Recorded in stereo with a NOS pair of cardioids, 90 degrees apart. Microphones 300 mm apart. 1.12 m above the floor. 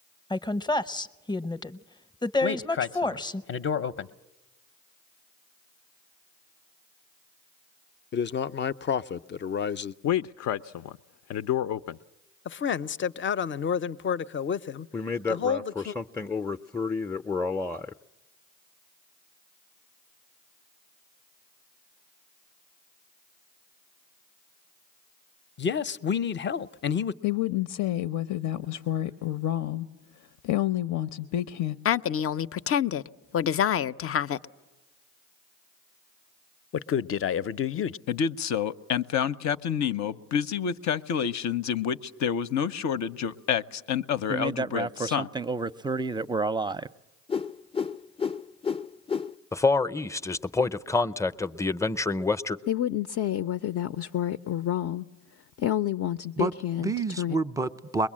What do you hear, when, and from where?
0.3 s a woman speaking: 15° left, 0.8 m
2.4 s a man speaking: 40° left, 0.7 m
8.1 s a man speaking: 35° left, 0.5 m
10.0 s a man speaking: 65° left, 0.5 m
12.4 s a man speaking: 40° left, 0.6 m
14.9 s a man speaking: 10° left, 0.5 m
25.6 s a man speaking: 35° left, 0.7 m
27.2 s a woman speaking: 65° left, 0.7 m
31.9 s a woman speaking: 45° left, 0.6 m
36.7 s a man speaking: 45° left, 0.6 m
38.1 s a man speaking: 65° left, 0.8 m
44.3 s a man speaking: 15° right, 0.5 m
47.3 s a whoosh: 20° left, 0.5 m
49.5 s a man speaking: 10° left, 0.6 m
52.7 s a woman speaking: 50° left, 0.5 m
56.4 s a man speaking: 10° right, 0.7 m